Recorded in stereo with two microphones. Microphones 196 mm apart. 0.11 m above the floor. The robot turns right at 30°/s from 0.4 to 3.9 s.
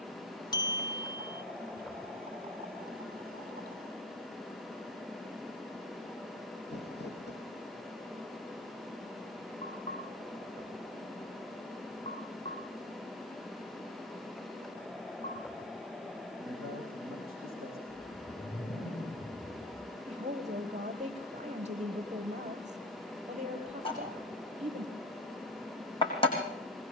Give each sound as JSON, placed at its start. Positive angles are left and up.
{"t": 0.5, "sound": "a bell", "side_deg": 20, "distance_m": 0.6}
{"t": 6.7, "sound": "crumpling", "side_deg": 60, "distance_m": 3.5}
{"t": 9.6, "sound": "knocking", "side_deg": 40, "distance_m": 7.5}
{"t": 16.4, "sound": "a man speaking", "side_deg": 50, "distance_m": 7.5}
{"t": 17.9, "sound": "a whoosh", "side_deg": 45, "distance_m": 3.0}
{"t": 20.1, "sound": "a woman speaking", "side_deg": -35, "distance_m": 2.5}
{"t": 23.9, "sound": "cutlery clinking", "side_deg": 25, "distance_m": 4.0}